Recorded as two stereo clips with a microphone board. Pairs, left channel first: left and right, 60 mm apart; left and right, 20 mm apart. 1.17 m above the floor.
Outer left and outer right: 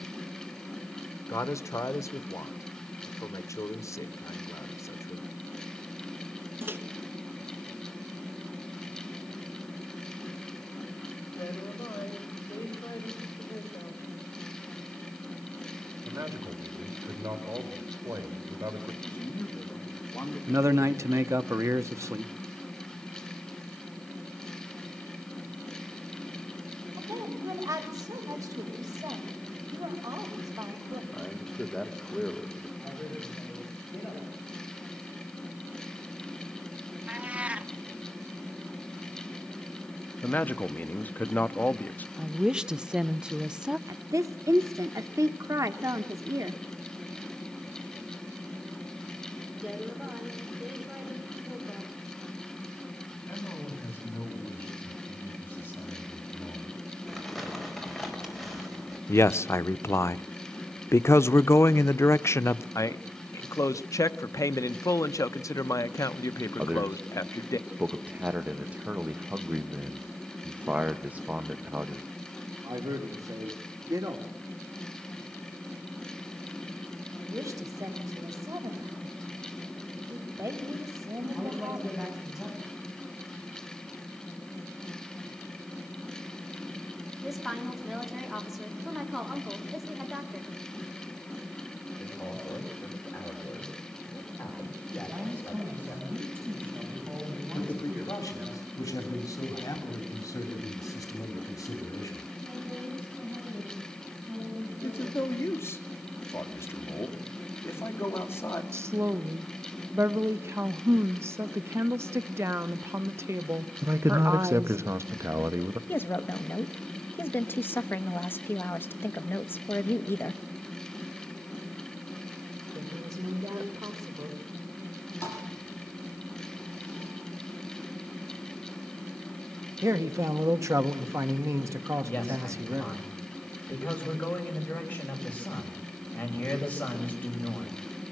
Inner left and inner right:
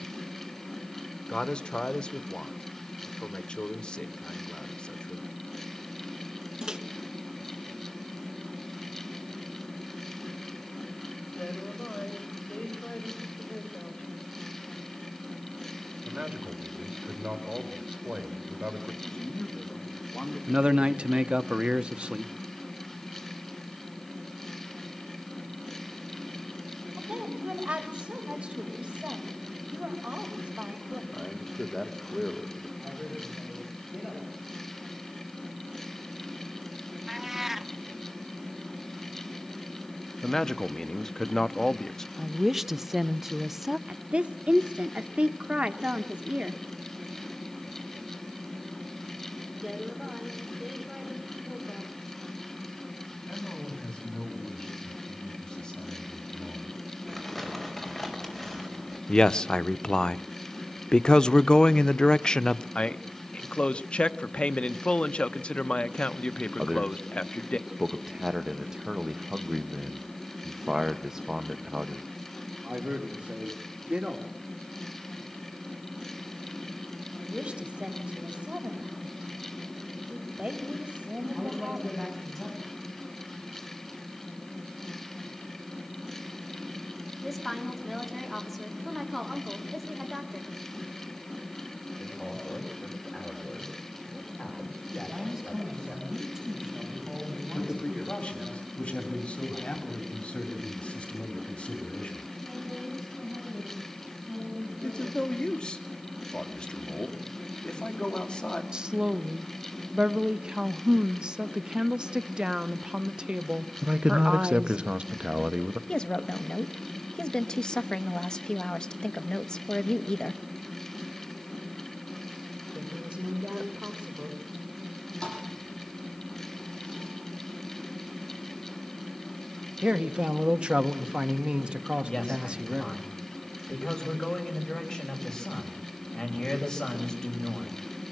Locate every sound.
1.3 s a man speaking: 55° left (ahead or behind), 0.8 m
6.6 s a microwave: 40° right (ahead or behind), 1.2 m
11.3 s a woman speaking: 55° left (ahead or behind), 5.5 m
16.1 s a man speaking: 70° right (ahead or behind), 3 m
19.0 s a man speaking: 35° left (ahead or behind), 1.9 m
20.5 s a man speaking: 55° right (ahead or behind), 0.9 m
27.0 s a woman speaking: 80° right, 4.5 m
31.1 s a man speaking: centre (ahead or behind), 1.4 m
32.8 s a man speaking: 10° left (ahead or behind), 8.5 m
37.1 s a cat meowing: 20° right (ahead or behind), 0.7 m
40.2 s a man speaking: 25° left (ahead or behind), 0.7 m
42.2 s a woman speaking: 15° right (ahead or behind), 0.6 m
43.9 s a woman speaking: 60° right (ahead or behind), 0.9 m
49.6 s a woman speaking: 10° right (ahead or behind), 4 m
53.2 s a man speaking: 30° left (ahead or behind), 8 m
57.1 s crumpling: centre (ahead or behind), 4.5 m
59.1 s a man speaking: 50° left (ahead or behind), 0.5 m
62.8 s a man speaking: 60° left (ahead or behind), 0.6 m
66.6 s a man speaking: 25° right (ahead or behind), 0.9 m
72.6 s a man speaking: 80° right, 2.5 m
77.1 s a woman speaking: 70° right (ahead or behind), 3.5 m
81.3 s a man speaking: 5° right (ahead or behind), 8.5 m
87.2 s a woman speaking: 5° right (ahead or behind), 3.5 m
92.0 s a man speaking: 30° left (ahead or behind), 4.5 m
95.0 s a man speaking: 35° right (ahead or behind), 7 m
97.5 s a man speaking: 70° left (ahead or behind), 2.5 m
102.4 s a woman speaking: 15° right (ahead or behind), 9 m
104.8 s a man speaking: 45° left (ahead or behind), 2.5 m
108.7 s a woman speaking: 45° right (ahead or behind), 0.7 m
113.8 s a man speaking: 50° right (ahead or behind), 0.7 m
115.9 s a woman speaking: 35° left (ahead or behind), 0.8 m
122.7 s a woman speaking: 70° right (ahead or behind), 4 m
125.2 s a thud: 35° left (ahead or behind), 8.5 m
129.8 s a man speaking: 55° right (ahead or behind), 1.3 m
132.1 s a man speaking: 25° left (ahead or behind), 5 m